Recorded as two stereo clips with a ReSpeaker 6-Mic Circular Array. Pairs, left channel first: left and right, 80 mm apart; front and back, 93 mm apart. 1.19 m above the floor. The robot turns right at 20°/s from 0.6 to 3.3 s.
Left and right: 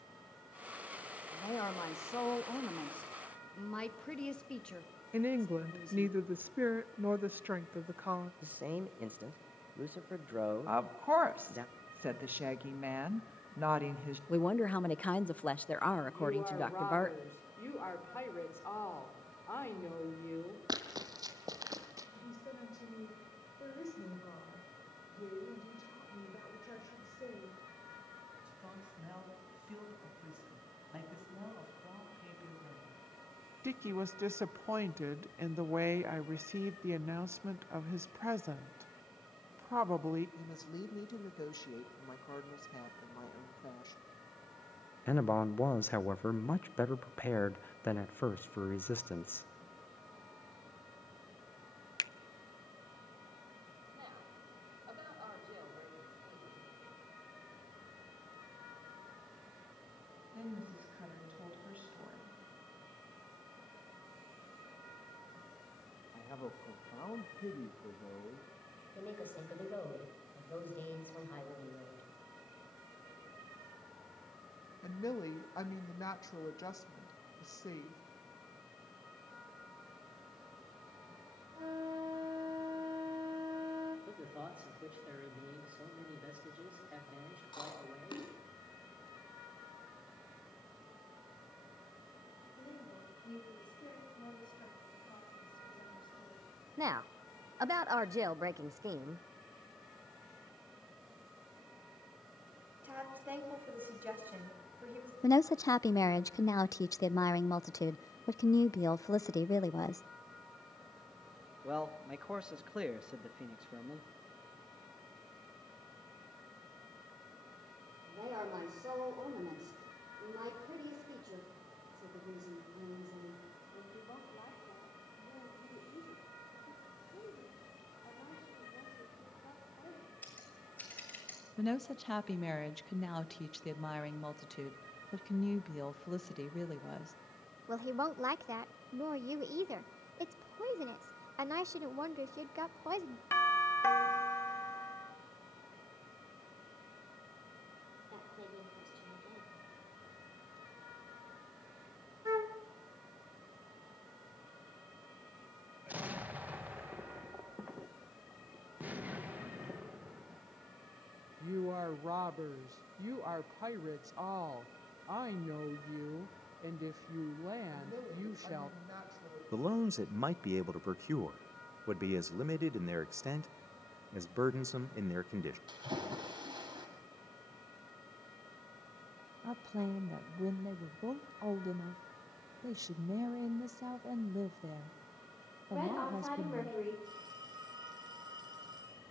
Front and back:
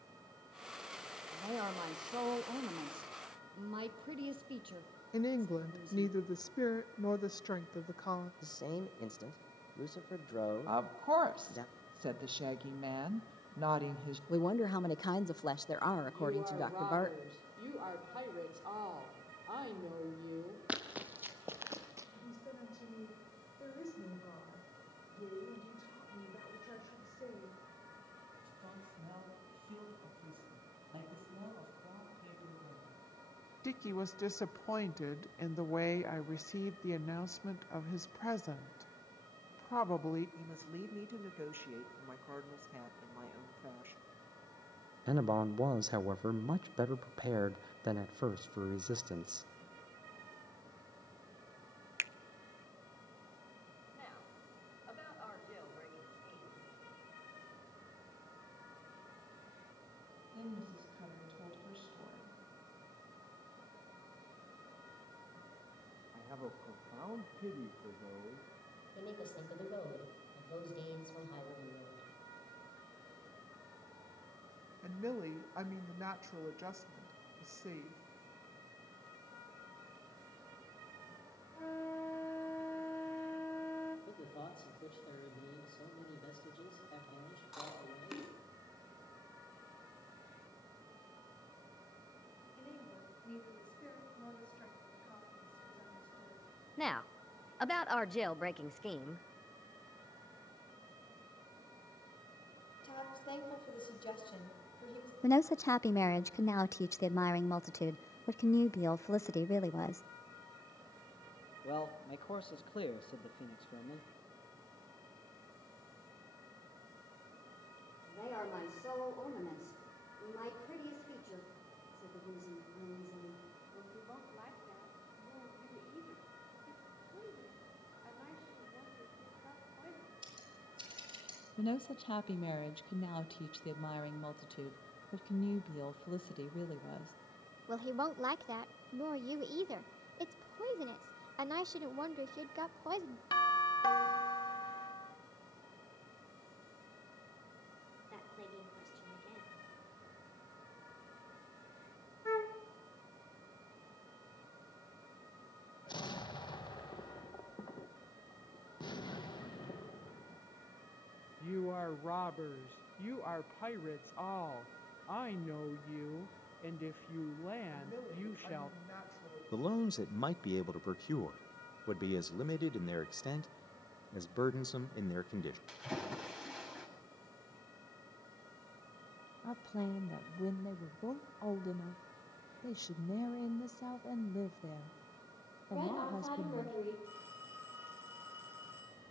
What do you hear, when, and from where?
1.3 s a woman speaking: 125° left, 2.0 m; by 6.1 s 165° left, 2.0 m
5.1 s a woman speaking: 30° right, 0.7 m
8.4 s a man speaking: 25° right, 1.1 m
10.7 s a woman speaking: 155° right, 1.5 m
14.3 s a woman speaking: 20° left, 0.7 m
16.1 s a woman speaking: 150° left, 4 m
20.7 s running footsteps: 105° right, 2.5 m; by 22.1 s 130° right, 2.5 m
22.1 s a woman speaking: 50° left, 4 m
28.4 s a man speaking: 165° right, 7 m
33.6 s a woman speaking: 45° right, 0.8 m
40.4 s a woman speaking: 115° left, 1.8 m
45.1 s a man speaking: 150° left, 0.8 m
52.0 s a finger snap: 120° left, 0.6 m
54.0 s a woman speaking: 70° right, 8 m
60.3 s a woman speaking: 160° right, 9.5 m
66.1 s a man speaking: 130° left, 1.9 m
69.0 s a woman speaking: 25° left, 6.5 m
74.8 s a woman speaking: 125° left, 1.9 m
81.5 s a flute: 65° right, 2 m
84.1 s a man speaking: 20° right, 4 m
87.5 s chewing: 95° left, 9.5 m
92.6 s a woman speaking: 75° left, 9 m
96.8 s a woman speaking: 85° right, 0.6 m
102.8 s a woman speaking: 25° right, 6.5 m
105.2 s a woman speaking: 50° left, 0.5 m
111.6 s a man speaking: 10° right, 1.2 m
118.1 s a woman speaking: 65° right, 5 m
123.7 s a woman speaking: 90° left, 4 m
130.2 s scissors: 155° left, 6.5 m
131.6 s a woman speaking: straight ahead, 1.3 m
137.7 s a woman speaking: 135° right, 0.6 m
143.3 s a doorbell: 35° left, 3 m
148.1 s a woman speaking: 95° right, 3.5 m
152.2 s a flute: 55° right, 1.8 m
155.9 s an explosion: 25° right, 1.5 m
161.4 s a woman speaking: 60° right, 0.8 m
167.7 s a woman speaking: 55° right, 6.5 m
169.5 s a man speaking: 40° right, 0.7 m
175.7 s a splash: 100° right, 9.5 m
179.4 s a woman speaking: 45° right, 0.9 m
185.7 s a woman speaking: 15° left, 5.5 m
187.0 s a phone ringing: 115° right, 8.5 m